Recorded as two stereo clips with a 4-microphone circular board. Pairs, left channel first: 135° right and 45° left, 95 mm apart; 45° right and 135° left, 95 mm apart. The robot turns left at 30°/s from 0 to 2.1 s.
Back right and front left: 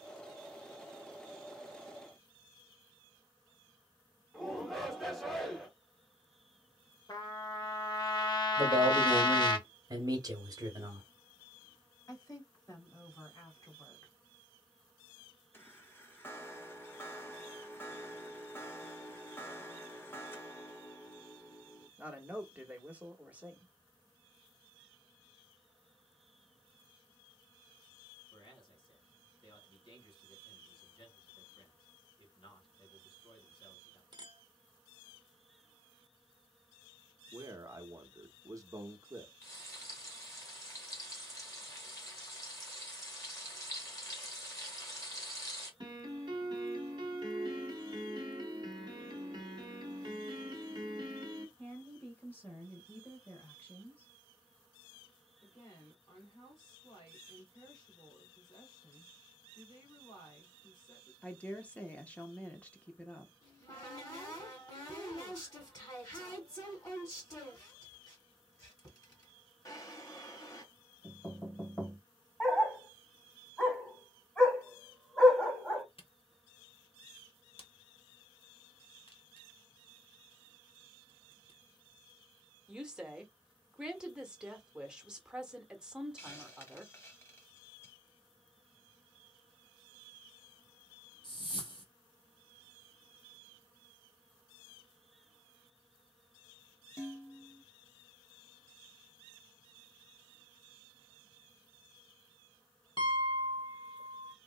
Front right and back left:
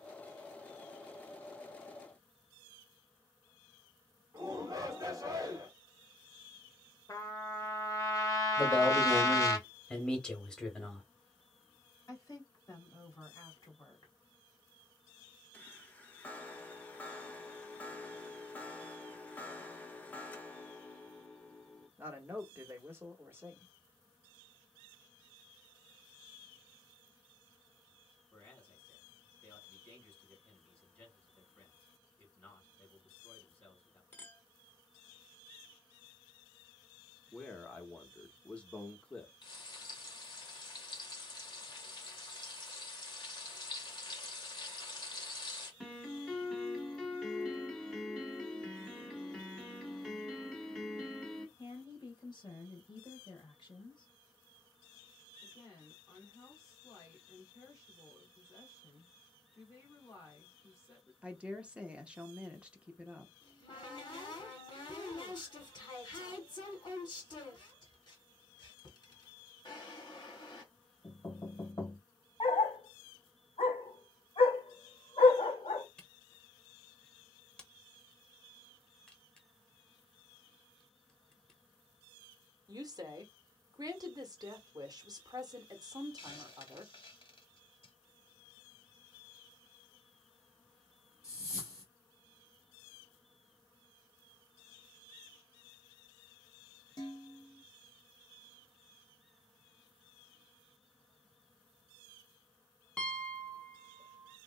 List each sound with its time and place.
4.3 s a shout: 135° left, 1.3 m
7.1 s a trumpet: 100° right, 0.9 m
8.6 s a man speaking: 30° left, 1.3 m
12.1 s a woman speaking: 90° right, 1.9 m
15.5 s a chime: 100° right, 0.8 m
22.0 s a man speaking: 105° left, 1.0 m
28.3 s a man speaking: 115° right, 2.5 m
34.1 s a clink: 20° left, 1.0 m
37.3 s a man speaking: 25° left, 0.9 m
39.4 s frying: 80° right, 1.6 m
45.8 s a piano: 40° left, 1.3 m
51.6 s a woman speaking: 70° right, 2 m
55.4 s a woman speaking: 90° right, 1.8 m
61.2 s a woman speaking: 175° right, 0.7 m
63.4 s a cupboard door: 85° right, 2.5 m
69.7 s a drawer: 85° right, 1.5 m
71.0 s knocking: 80° right, 2 m
72.4 s a dog barking: 55° right, 1.3 m
76.0 s a camera shutter: 125° right, 0.8 m
82.7 s a woman speaking: 125° left, 0.9 m
86.2 s a hiss: 70° right, 1.1 m
91.2 s a whoosh: 100° right, 1.8 m
97.0 s dishes clattering: 80° right, 1.3 m
103.0 s a piano: 125° right, 0.9 m